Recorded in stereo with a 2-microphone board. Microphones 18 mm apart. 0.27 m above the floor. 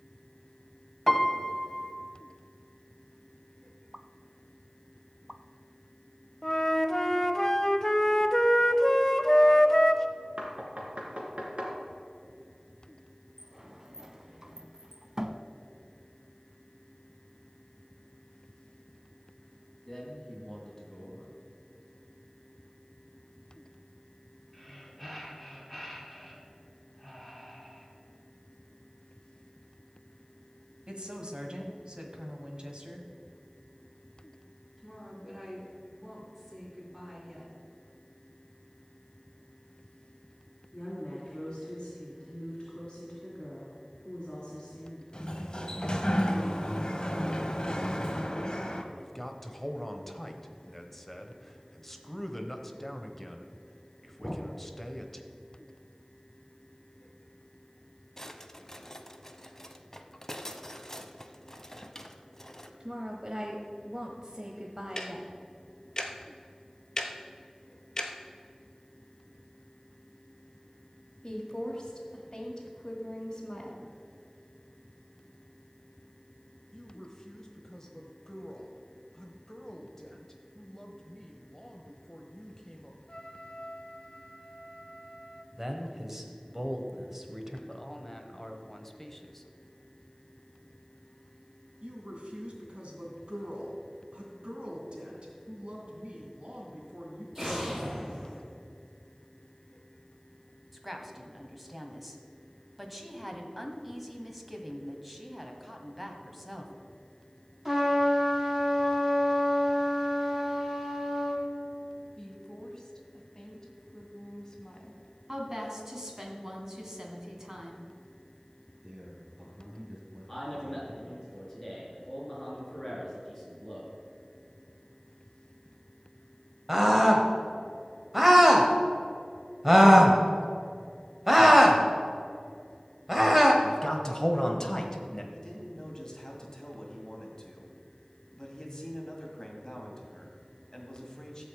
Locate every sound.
1.1 s a piano: 10° left (ahead or behind), 0.9 m
3.9 s a pop: 20° right (ahead or behind), 0.6 m
6.4 s a flute: 25° left (ahead or behind), 0.6 m
10.4 s knocking: 65° right (ahead or behind), 2 m
13.4 s a sliding door: 25° right (ahead or behind), 0.5 m
19.9 s a man speaking: 20° left (ahead or behind), 2.5 m
24.5 s breathing: centre (ahead or behind), 2.5 m
30.9 s a woman speaking: 45° right (ahead or behind), 1.4 m
34.8 s a woman speaking: 5° right (ahead or behind), 2.5 m
40.7 s a woman speaking: 30° left (ahead or behind), 2.5 m
45.1 s a sliding door: 45° left (ahead or behind), 1.0 m
48.9 s a man speaking: 10° left (ahead or behind), 0.9 m
54.2 s knocking: 25° left (ahead or behind), 4.5 m
58.2 s a drawer: 25° left (ahead or behind), 0.7 m
62.8 s a woman speaking: 30° right (ahead or behind), 1.1 m
65.0 s ticking: 30° left (ahead or behind), 1.1 m
71.2 s a woman speaking: 25° left (ahead or behind), 1.7 m
76.7 s a woman speaking: 20° left (ahead or behind), 1.0 m
83.1 s a trumpet: 40° left (ahead or behind), 0.9 m
85.5 s a man speaking: 15° right (ahead or behind), 1.2 m
87.7 s a man speaking: 15° left (ahead or behind), 1.0 m
91.8 s a woman speaking: 60° right (ahead or behind), 3 m
97.3 s an explosion: 10° right (ahead or behind), 4.5 m
100.7 s a woman speaking: 5° right (ahead or behind), 1.4 m
107.7 s a trumpet: 10° right (ahead or behind), 2.5 m
112.2 s a woman speaking: 30° left (ahead or behind), 2 m
115.3 s a woman speaking: 20° right (ahead or behind), 2 m
118.8 s a man speaking: 30° right (ahead or behind), 1.6 m
120.3 s a man speaking: 15° left (ahead or behind), 4 m
126.7 s a scream: 10° right (ahead or behind), 1.0 m
133.6 s a man speaking: 30° left (ahead or behind), 1.1 m
135.3 s a man speaking: 35° left (ahead or behind), 1.7 m